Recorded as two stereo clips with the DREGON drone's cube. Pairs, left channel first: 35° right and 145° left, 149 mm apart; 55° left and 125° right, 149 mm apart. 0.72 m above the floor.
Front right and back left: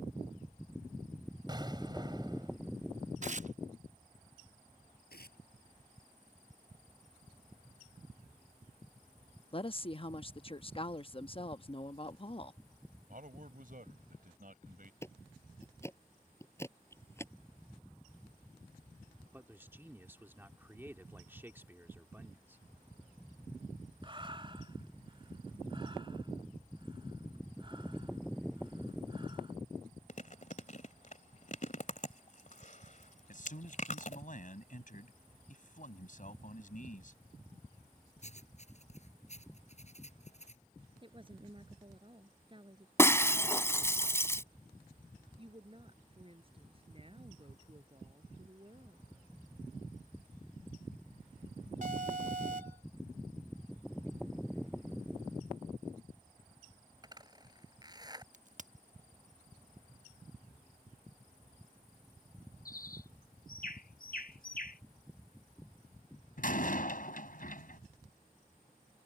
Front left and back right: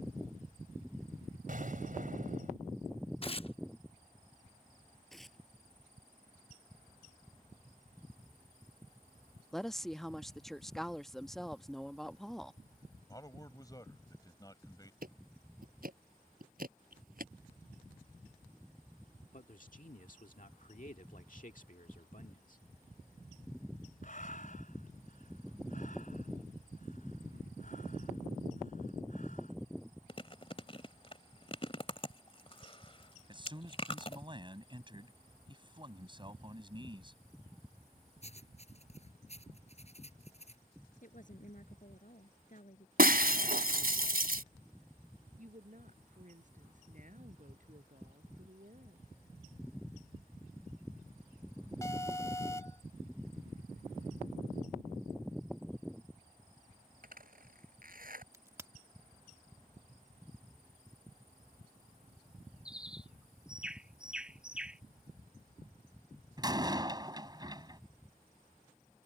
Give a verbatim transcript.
Let us see how much the church scholars themselves know about Paul. Not a word was uttered that does not convey. Butler's genius was not creative like Shakespeare's or Bunyan's. As soon as Prince Milan entered, he flung himself on his knees. It wasn't remarkable at all. Dolly would... You would not, for instance, now go to a ball for the world.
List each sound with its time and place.
1.5 s an explosion: 150° right
3.2 s tearing paper: 110° left
5.1 s tearing paper: 35° right
9.5 s a woman speaking: 30° right
13.1 s a man speaking: 120° left
15.0 s ticking: 105° right
19.3 s a man speaking: 70° left
24.0 s breathing: 90° left
30.1 s chewing: straight ahead
33.3 s a man speaking: 65° right
38.2 s writing: 10° left
41.0 s a woman speaking: 90° left
43.0 s breaking glass: 110° right
45.4 s a woman speaking: 160° right
51.8 s an alarm: 125° left
57.0 s a zipper: 150° right
58.3 s a crack: 165° left
62.6 s a bird: 40° right
66.4 s a door slam: 60° right